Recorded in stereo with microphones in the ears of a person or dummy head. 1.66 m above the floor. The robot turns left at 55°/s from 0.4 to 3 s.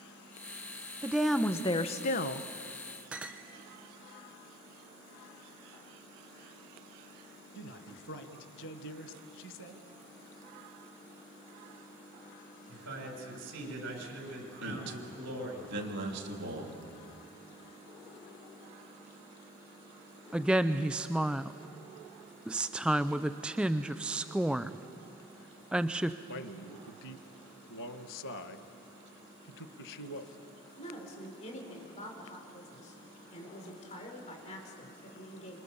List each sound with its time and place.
1.0 s a woman speaking: 165° right, 1.1 m; by 2.5 s 115° left, 1.1 m
3.1 s a clink: 5° right (ahead or behind), 0.6 m
7.5 s a man speaking: 65° left (ahead or behind), 1.5 m
12.7 s a man speaking: 80° right, 7 m
14.6 s a man speaking: 60° right (ahead or behind), 3.5 m
20.3 s a woman speaking: 5° right (ahead or behind), 0.8 m
26.3 s a man speaking: 65° left (ahead or behind), 1.2 m
30.8 s a woman speaking: 40° left (ahead or behind), 4.5 m